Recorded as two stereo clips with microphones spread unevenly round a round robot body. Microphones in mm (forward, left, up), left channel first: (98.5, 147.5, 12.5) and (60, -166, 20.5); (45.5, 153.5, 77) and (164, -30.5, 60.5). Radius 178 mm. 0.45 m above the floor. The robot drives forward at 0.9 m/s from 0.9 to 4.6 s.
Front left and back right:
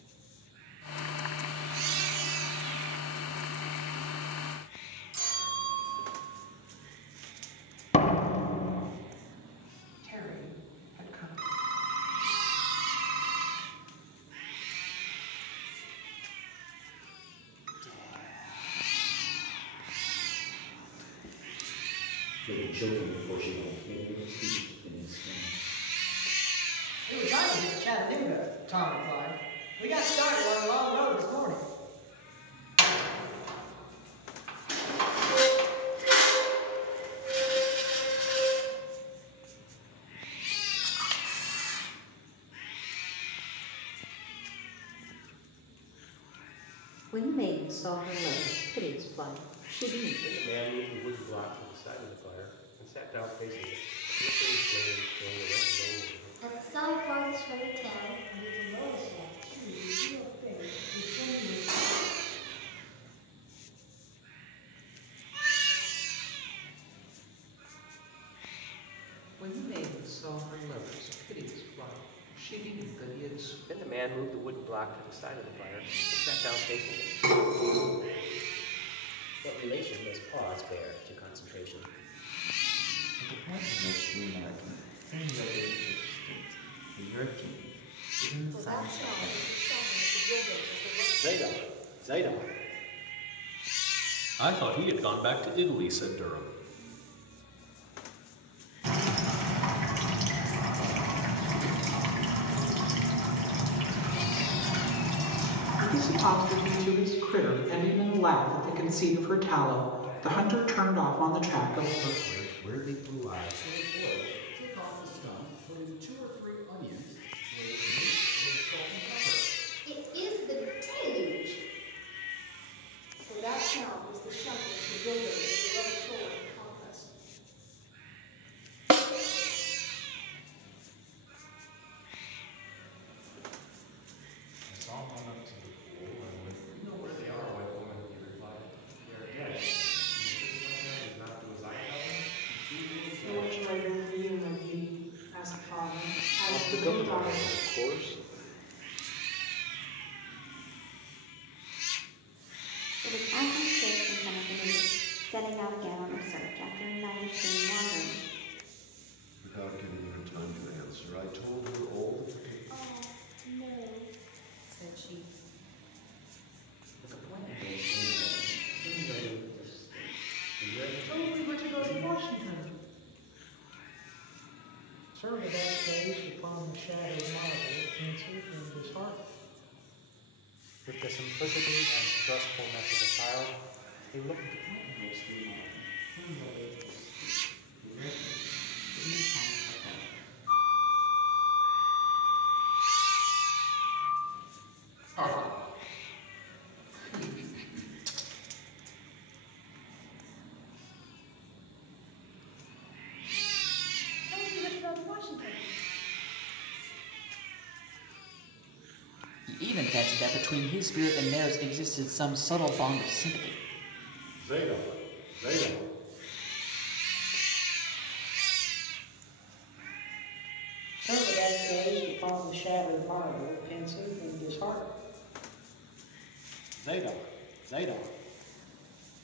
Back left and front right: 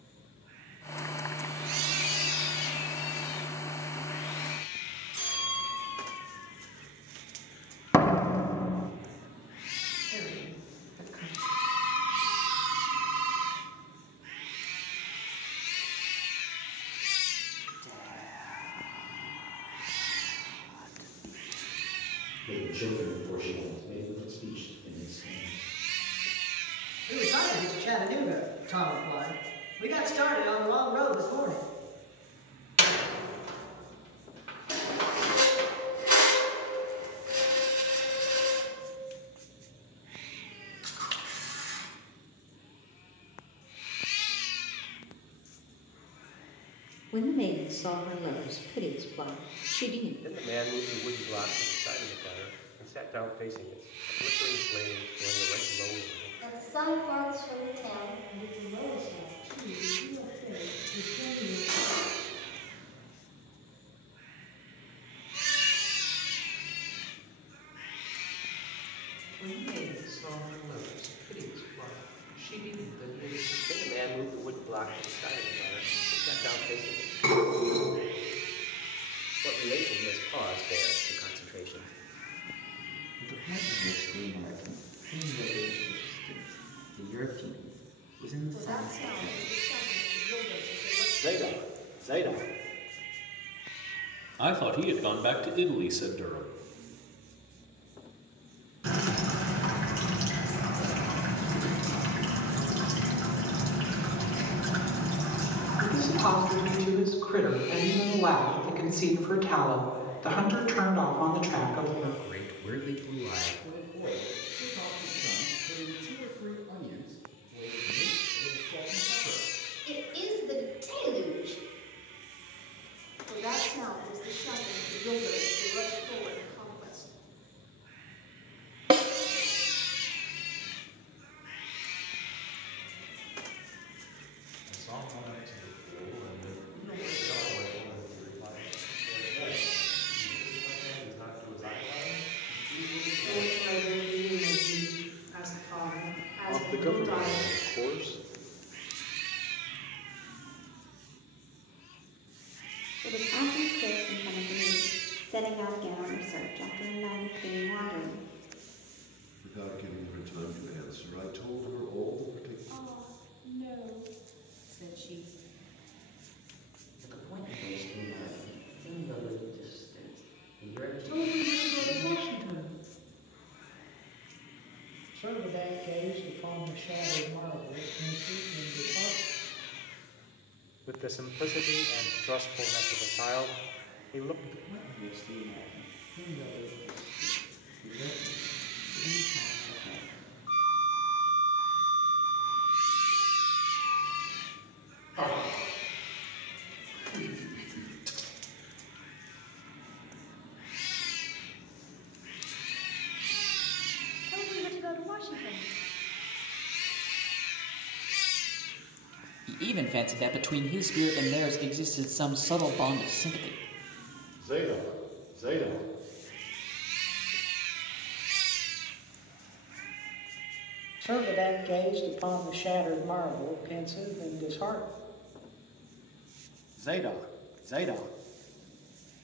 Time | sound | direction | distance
5.1 | a bell | 80° right | 3 m
7.9 | a door slam | 45° left | 0.6 m
10.0 | a woman speaking | 125° right | 3 m
11.4 | a phone ringing | 155° right | 1.0 m
17.8 | whispering | 45° left | 0.8 m
22.5 | a man speaking | 160° right | 4.5 m
27.1 | a man speaking | 105° right | 3.5 m
32.8 | a door slam | 120° right | 1.6 m
34.7 | a squeak | 160° right | 2 m
40.8 | a camera shutter | 130° right | 1.2 m
47.1 | a woman speaking | 150° left | 0.9 m
50.2 | a man speaking | 155° left | 1.6 m
56.4 | a woman speaking | 160° right | 3 m
58.3 | a woman speaking | 105° right | 3 m
61.7 | cutlery clinking | 125° right | 2 m
65.3 | a cat meowing | 160° right | 1.7 m
69.4 | a woman speaking | 165° right | 4 m
73.7 | a man speaking | 145° right | 1.2 m
77.2 | dishes clattering | 130° right | 3.5 m
79.4 | a man speaking | 120° left | 1.2 m
83.2 | a man speaking | 90° right | 1.8 m
88.5 | a woman speaking | 90° right | 1.4 m
91.1 | a man speaking | 160° right | 1.0 m
94.4 | a man speaking | 70° right | 1.0 m
98.8 | dripping | 80° right | 1.9 m
105.8 | a woman speaking | 165° right | 3.5 m
112.0 | a man speaking | 110° left | 1.4 m
113.6 | a man speaking | 85° right | 4 m
119.8 | a woman speaking | 175° right | 3.5 m
123.3 | a woman speaking | 170° left | 3.5 m
128.9 | a snare drum | 110° right | 0.7 m
134.7 | a man speaking | 175° right | 3 m
136.7 | a man speaking | 160° right | 2.5 m
143.2 | a woman speaking | 170° left | 3.5 m
146.5 | a man speaking | 150° left | 0.8 m
153.0 | a woman speaking | 170° right | 1.1 m
159.4 | a man speaking | 95° right | 2 m
162.7 | a woman speaking | 85° right | 1.5 m
167.0 | a man speaking | 165° right | 4.5 m
171.0 | a woman speaking | 90° right | 2.5 m
175.2 | a man speaking | 105° right | 2 m
180.9 | a man speaking | 125° left | 1.0 m
184.4 | a man speaking | 90° right | 3 m
190.5 | a flute | 130° left | 0.7 m
195.2 | laughter | 160° right | 2 m
198.1 | scissors | 145° right | 1.2 m
204.3 | a woman speaking | 165° left | 1.6 m
209.5 | a man speaking | 30° right | 0.8 m
214.4 | a man speaking | 145° right | 1.7 m
221.0 | a man speaking | 100° left | 1.4 m
226.8 | a man speaking | 35° left | 0.7 m